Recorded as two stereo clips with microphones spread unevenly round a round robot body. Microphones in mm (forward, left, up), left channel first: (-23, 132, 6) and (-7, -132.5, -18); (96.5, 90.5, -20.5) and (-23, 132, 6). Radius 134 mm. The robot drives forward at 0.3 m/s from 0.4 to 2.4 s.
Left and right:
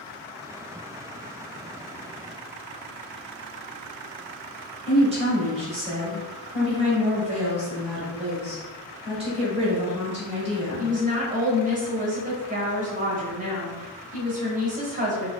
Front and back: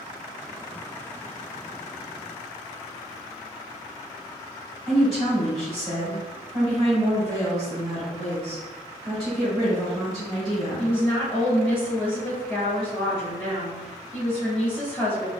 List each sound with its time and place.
4.9 s a woman speaking: 130° right, 1.7 m
10.8 s a woman speaking: 100° right, 1.2 m